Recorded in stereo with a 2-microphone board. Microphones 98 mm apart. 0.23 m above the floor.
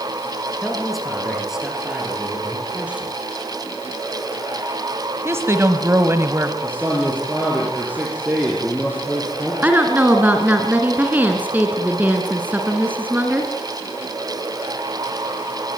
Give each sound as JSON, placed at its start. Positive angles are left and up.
{"t": 0.6, "sound": "a man speaking", "side_deg": 0, "distance_m": 5.5}
{"t": 5.2, "sound": "a woman speaking", "side_deg": -25, "distance_m": 1.3}
{"t": 6.6, "sound": "a man speaking", "side_deg": -15, "distance_m": 5.5}
{"t": 9.6, "sound": "a woman speaking", "side_deg": -20, "distance_m": 2.5}